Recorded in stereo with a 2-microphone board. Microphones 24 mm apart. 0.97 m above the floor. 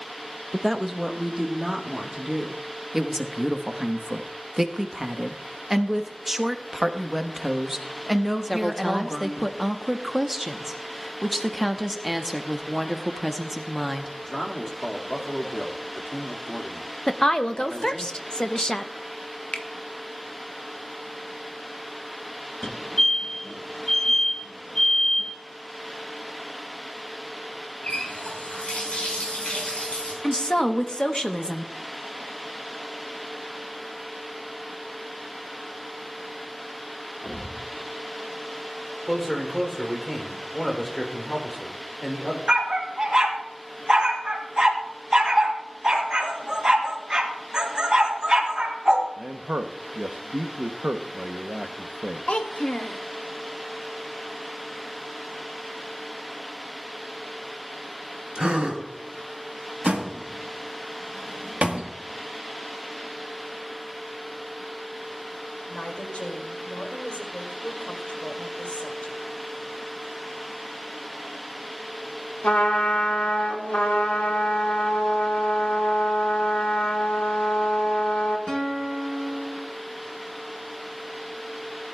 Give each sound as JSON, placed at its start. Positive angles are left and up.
{"t": 0.5, "sound": "a woman speaking", "side_deg": 5, "distance_m": 0.5}
{"t": 2.9, "sound": "a woman speaking", "side_deg": -10, "distance_m": 1.0}
{"t": 8.4, "sound": "a woman speaking", "side_deg": -10, "distance_m": 0.8}
{"t": 14.2, "sound": "a man speaking", "side_deg": 30, "distance_m": 1.9}
{"t": 17.1, "sound": "a woman speaking", "side_deg": 40, "distance_m": 0.6}
{"t": 19.5, "sound": "a finger snap", "side_deg": 55, "distance_m": 0.8}
{"t": 22.6, "sound": "a fire alarm", "side_deg": 20, "distance_m": 2.5}
{"t": 27.8, "sound": "a running tap", "side_deg": 65, "distance_m": 4.5}
{"t": 30.2, "sound": "a woman speaking", "side_deg": 40, "distance_m": 0.9}
{"t": 37.2, "sound": "a thud", "side_deg": 30, "distance_m": 7.0}
{"t": 39.1, "sound": "a man speaking", "side_deg": 10, "distance_m": 3.0}
{"t": 42.5, "sound": "a dog barking", "side_deg": -35, "distance_m": 2.0}
{"t": 49.2, "sound": "a man speaking", "side_deg": -70, "distance_m": 0.8}
{"t": 52.3, "sound": "a child speaking", "side_deg": 55, "distance_m": 0.5}
{"t": 58.4, "sound": "a gasp", "side_deg": -60, "distance_m": 3.0}
{"t": 59.9, "sound": "a door slam", "side_deg": -65, "distance_m": 1.3}
{"t": 65.7, "sound": "a woman speaking", "side_deg": 70, "distance_m": 2.0}
{"t": 72.4, "sound": "a trumpet", "side_deg": 70, "distance_m": 1.9}
{"t": 78.5, "sound": "a guitar", "side_deg": 25, "distance_m": 3.0}